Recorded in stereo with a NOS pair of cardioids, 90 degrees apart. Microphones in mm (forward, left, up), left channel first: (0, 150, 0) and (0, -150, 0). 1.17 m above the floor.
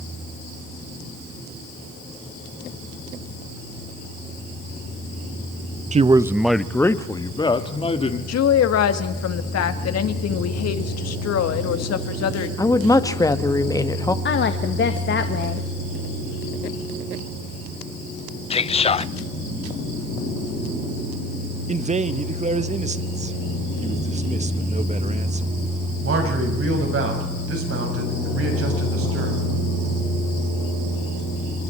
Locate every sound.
5.9 s a man speaking: 25° right, 0.7 m; by 8.2 s 20° left, 2.5 m
8.3 s a woman speaking: 65° left, 1.9 m
12.6 s a woman speaking: 10° left, 1.7 m
14.2 s a woman speaking: 40° left, 1.4 m
18.5 s a man speaking: 20° left, 0.5 m
21.7 s a man speaking: 25° right, 1.1 m
26.0 s a man speaking: 55° right, 6.5 m